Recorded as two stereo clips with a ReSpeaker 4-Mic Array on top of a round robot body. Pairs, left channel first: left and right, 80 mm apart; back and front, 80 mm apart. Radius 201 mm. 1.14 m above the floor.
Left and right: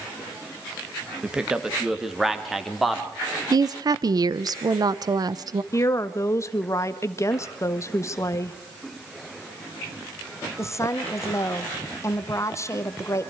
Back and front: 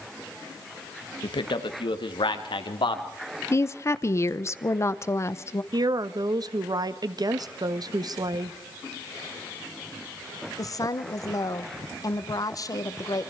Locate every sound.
1.2 s a man speaking: 165° right, 1.6 m; by 3.0 s straight behind, 3 m
3.5 s a woman speaking: 125° right, 0.9 m
5.7 s a woman speaking: 40° left, 1.3 m
10.6 s a woman speaking: 140° left, 1.5 m